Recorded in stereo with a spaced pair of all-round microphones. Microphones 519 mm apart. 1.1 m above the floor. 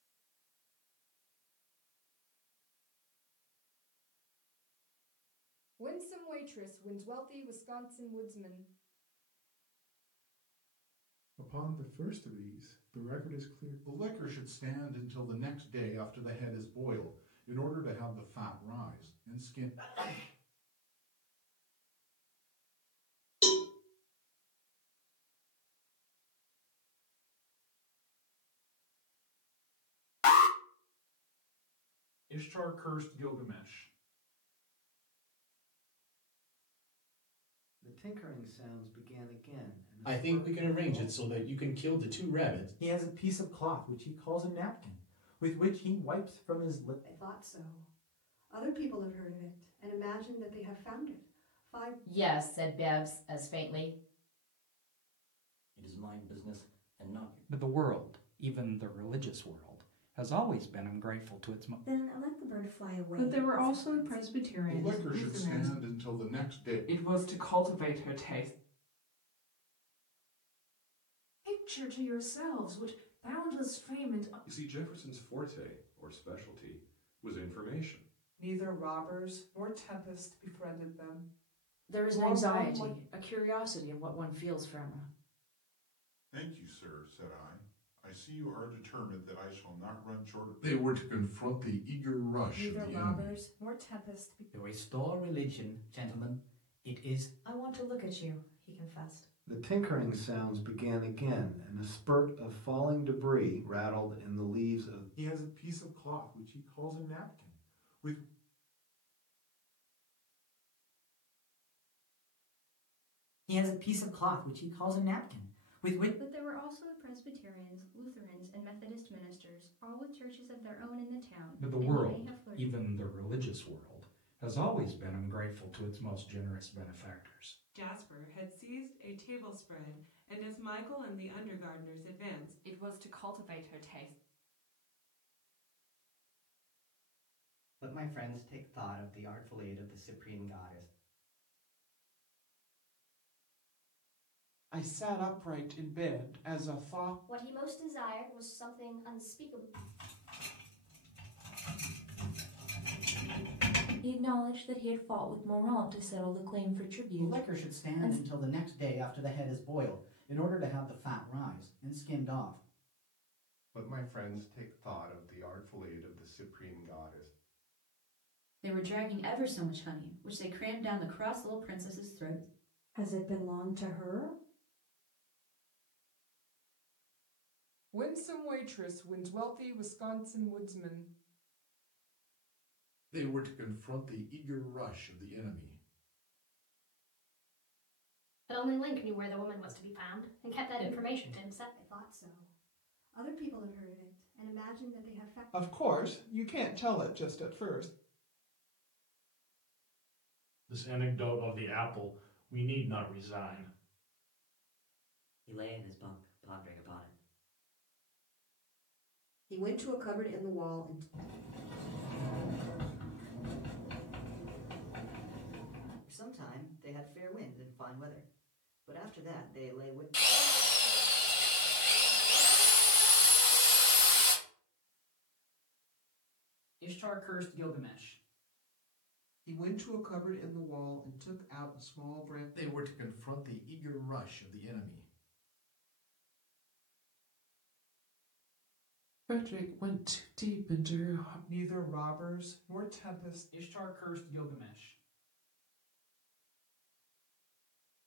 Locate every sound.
5.8 s a woman speaking: 15° right (ahead or behind), 0.6 m
11.4 s a man speaking: 15° right (ahead or behind), 0.7 m
13.8 s a man speaking: 40° right (ahead or behind), 0.6 m
19.8 s a sneeze: 20° left (ahead or behind), 1.6 m
23.4 s a cowbell: 10° left (ahead or behind), 0.9 m
30.2 s an alarm: 85° left, 0.6 m
32.3 s a man speaking: 75° left (ahead or behind), 1.3 m
37.8 s a man speaking: centre (ahead or behind), 0.9 m
40.0 s a man speaking: 15° left (ahead or behind), 1.0 m
42.8 s a man speaking: 85° left, 0.6 m
47.0 s a woman speaking: 35° right (ahead or behind), 1.1 m
52.1 s a woman speaking: 45° left (ahead or behind), 0.5 m
55.8 s a man speaking: 40° left (ahead or behind), 1.3 m
57.5 s a man speaking: 60° right (ahead or behind), 0.5 m
61.9 s a woman speaking: 20° left (ahead or behind), 1.0 m
63.2 s a woman speaking: 20° right (ahead or behind), 1.0 m
64.7 s a man speaking: centre (ahead or behind), 0.7 m
66.9 s a woman speaking: 40° left (ahead or behind), 0.6 m
71.5 s a woman speaking: 70° left (ahead or behind), 1.6 m
74.5 s a man speaking: 30° left (ahead or behind), 1.0 m
78.4 s a woman speaking: 70° left (ahead or behind), 1.5 m
81.9 s a woman speaking: 10° left (ahead or behind), 0.7 m
86.3 s a man speaking: 50° left (ahead or behind), 1.0 m
90.6 s a man speaking: 75° left (ahead or behind), 1.1 m
92.5 s a woman speaking: 70° left (ahead or behind), 1.0 m
94.5 s a man speaking: 40° left (ahead or behind), 0.9 m
97.5 s a woman speaking: 75° left (ahead or behind), 1.3 m
99.5 s a man speaking: 35° right (ahead or behind), 0.7 m
105.2 s a man speaking: 30° left (ahead or behind), 0.9 m
113.5 s a man speaking: 40° left (ahead or behind), 0.7 m
116.2 s a woman speaking: 25° right (ahead or behind), 0.6 m
121.6 s a man speaking: 20° left (ahead or behind), 1.7 m
127.8 s a woman speaking: 40° left (ahead or behind), 0.8 m
132.7 s a woman speaking: 55° right (ahead or behind), 0.7 m
137.8 s a man speaking: 20° right (ahead or behind), 1.1 m
144.7 s a woman speaking: centre (ahead or behind), 0.7 m
147.3 s a woman speaking: 15° left (ahead or behind), 1.4 m
149.7 s a rattle: 85° left, 1.4 m
154.0 s a woman speaking: 10° right (ahead or behind), 0.8 m
157.2 s a man speaking: 55° left (ahead or behind), 1.0 m
163.7 s a man speaking: 45° left (ahead or behind), 1.1 m
168.6 s a woman speaking: 20° right (ahead or behind), 0.7 m
172.9 s a woman speaking: 5° right (ahead or behind), 0.6 m
177.9 s a woman speaking: 65° right (ahead or behind), 0.6 m
183.1 s a man speaking: 15° right (ahead or behind), 0.7 m
188.5 s a woman speaking: 40° left (ahead or behind), 1.1 m
191.8 s a woman speaking: 35° right (ahead or behind), 0.8 m
195.5 s a woman speaking: 10° left (ahead or behind), 0.5 m
200.7 s a man speaking: 45° right (ahead or behind), 0.9 m
205.5 s a man speaking: 15° left (ahead or behind), 0.7 m
209.5 s a woman speaking: 25° left (ahead or behind), 1.1 m
211.1 s a sliding door: 65° left (ahead or behind), 1.5 m
216.1 s a man speaking: 40° right (ahead or behind), 1.1 m
220.1 s a drill: 75° left (ahead or behind), 0.8 m
226.8 s a man speaking: 30° left (ahead or behind), 1.0 m
229.5 s a woman speaking: 40° left (ahead or behind), 1.1 m
232.6 s a man speaking: 50° left (ahead or behind), 0.6 m
239.3 s a woman speaking: 5° right (ahead or behind), 0.6 m
241.5 s a woman speaking: 80° left, 1.5 m
243.5 s a man speaking: 50° left (ahead or behind), 1.1 m